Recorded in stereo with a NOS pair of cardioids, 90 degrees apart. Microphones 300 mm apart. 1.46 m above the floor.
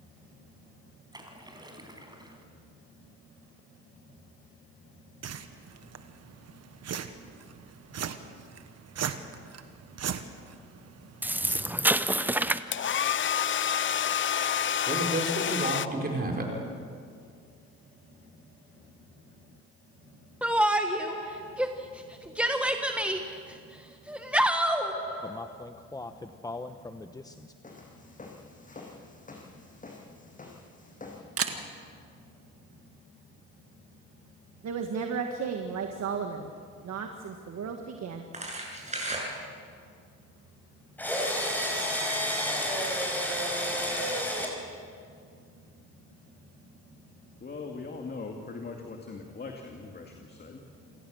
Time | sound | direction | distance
1.1 | a splash | 15° right | 4 m
5.2 | a whoosh | 55° right | 1.3 m
11.2 | an explosion | 5° right | 0.6 m
12.7 | a hair dryer | 40° left | 0.7 m
14.9 | a woman speaking | 30° right | 4.5 m
20.4 | a shout | 5° right | 1.4 m
25.2 | a man speaking | 10° left | 0.8 m
27.6 | footsteps | 25° left | 5 m
31.4 | a camera shutter | 50° right | 1.9 m
34.6 | a woman speaking | 60° right | 1.8 m
38.3 | tearing paper | 25° right | 7 m
41.0 | a drill | 5° left | 5.5 m
47.4 | a man speaking | 35° left | 2.5 m